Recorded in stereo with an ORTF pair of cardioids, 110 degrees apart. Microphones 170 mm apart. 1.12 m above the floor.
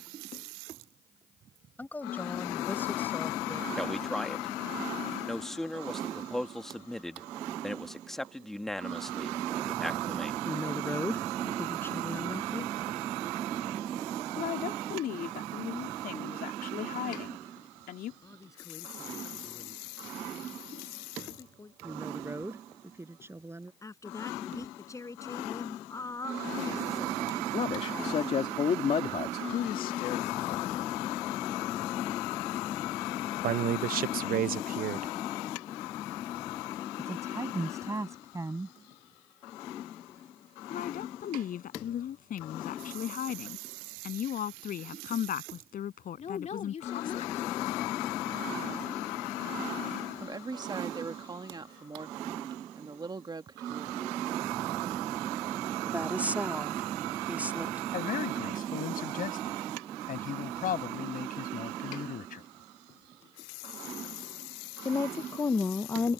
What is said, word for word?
Uncle John, this is softly. Shall we try it? No sooner was the proposal submitted than it was accepted unanimously with acclamation. You know the road? Did you travel on it? Well, I don't believe that little thing was actually hiding. And you... Oh, these coincidences. You know the road? Repeated Chauvelin. After that, we beat the cherry tree with all rubbish, such as old mud huts. Please stare. Finally, the ship's rays appeared. It's a Titan's task, then. Well, I don't believe that the little thing was actually hiding. And you all three have come back with the report no, that no, it was impossible. From every side, they were calling out for more food, and the little grub could hear it. That is sound. He slipped. A very graceful and suggestive, and he will probably make his mark in literature. The Knights of Cornwall are an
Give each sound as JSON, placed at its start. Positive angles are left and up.
{"t": 1.8, "sound": "a woman speaking", "azimuth_deg": 10}
{"t": 3.8, "sound": "a man speaking", "azimuth_deg": 0}
{"t": 10.4, "sound": "a woman speaking", "azimuth_deg": 15}
{"t": 14.4, "sound": "a woman speaking", "azimuth_deg": 60}
{"t": 18.2, "sound": "a man speaking", "azimuth_deg": 20}
{"t": 21.8, "sound": "a woman speaking", "azimuth_deg": -15}
{"t": 23.8, "sound": "a woman speaking", "azimuth_deg": 20}
{"t": 27.5, "sound": "a man speaking", "azimuth_deg": 40}
{"t": 29.5, "sound": "a man speaking", "azimuth_deg": 60}
{"t": 33.4, "sound": "a man speaking", "azimuth_deg": -55}
{"t": 37.0, "sound": "a woman speaking", "azimuth_deg": -15}
{"t": 40.7, "sound": "a woman speaking", "azimuth_deg": 55}
{"t": 46.2, "sound": "a woman speaking", "azimuth_deg": 40}
{"t": 50.2, "sound": "a woman speaking", "azimuth_deg": -25}
{"t": 55.9, "sound": "a woman speaking", "azimuth_deg": -10}
{"t": 57.9, "sound": "a man speaking", "azimuth_deg": 55}
{"t": 64.8, "sound": "a woman speaking", "azimuth_deg": 15}